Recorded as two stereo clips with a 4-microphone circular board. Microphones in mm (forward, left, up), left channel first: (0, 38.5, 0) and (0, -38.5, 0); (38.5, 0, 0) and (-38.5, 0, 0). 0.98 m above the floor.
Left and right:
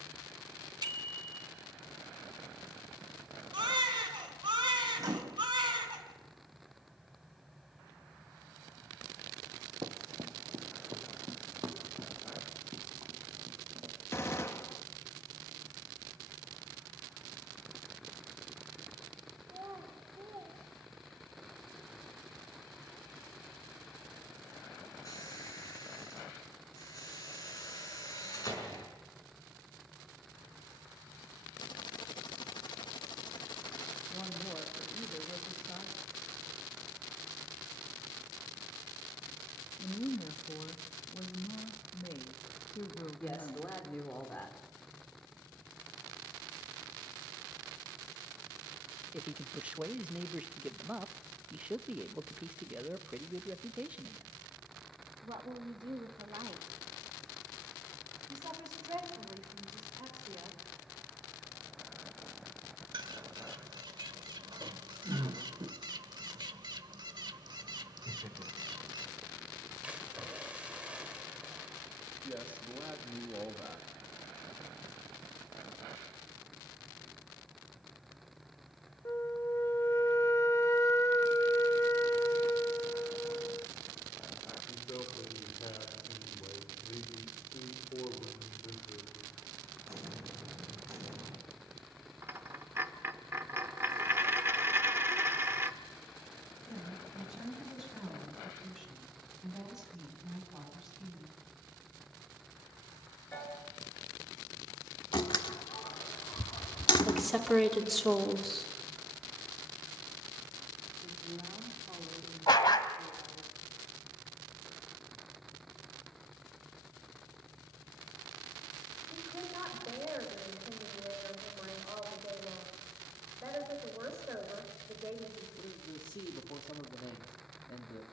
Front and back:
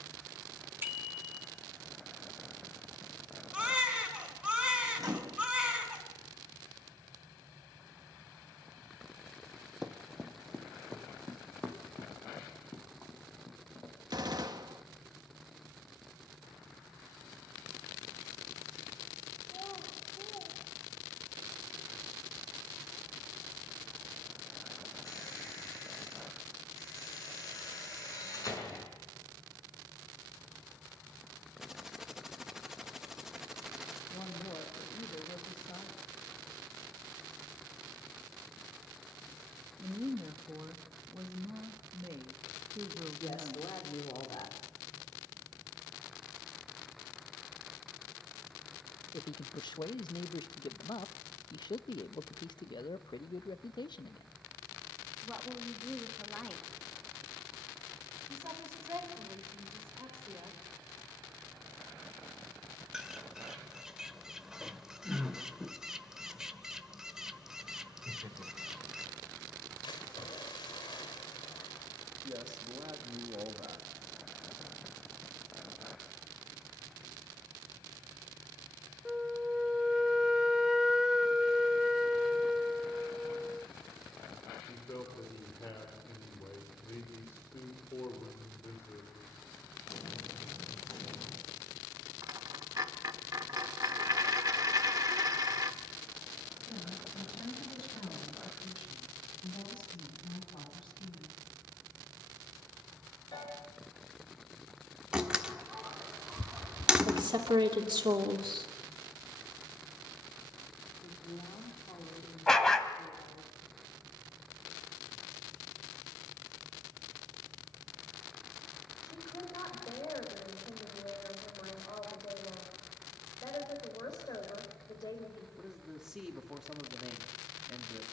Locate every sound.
0.8 s a bicycle bell: 120° right, 2.5 m
3.5 s a baby crying: 105° right, 3.5 m
5.0 s a microwave: 135° right, 0.7 m
9.8 s running footsteps: 100° right, 1.9 m; by 13.9 s 70° right, 4 m
14.1 s a gunshot: 145° left, 1.0 m
19.4 s a child speaking: 45° right, 1.9 m
25.1 s a squeak: 45° left, 5.5 m
31.6 s typing on a keyboard: 95° left, 1.3 m
34.1 s a woman speaking: 15° left, 1.7 m
39.8 s a woman speaking: 130° left, 1.3 m
43.2 s a man speaking: 20° left, 3 m
49.1 s a man speaking: 15° right, 0.6 m
55.2 s a woman speaking: 90° right, 1.9 m
58.3 s a woman speaking: 125° right, 3.5 m
62.9 s a bird: 100° right, 1.1 m
68.1 s laughter: 130° right, 3.5 m
69.8 s a splash: 15° right, 1.9 m
72.2 s a man speaking: 160° right, 2.0 m
79.0 s a flute: 105° left, 0.6 m
84.7 s a man speaking: 50° left, 3 m
89.9 s an explosion: 35° right, 7.5 m
92.2 s a dropped coin: 145° right, 1.0 m
96.7 s a woman speaking: 5° right, 8.5 m
103.3 s a piano: 20° left, 5 m
105.1 s a door slam: 100° left, 1.5 m
107.0 s a woman speaking: straight behind, 2.5 m
111.0 s a woman speaking: 25° right, 2 m
112.5 s a dog barking: 85° left, 1.6 m
119.0 s a woman speaking: 35° right, 5 m
125.6 s a man speaking: 95° left, 2 m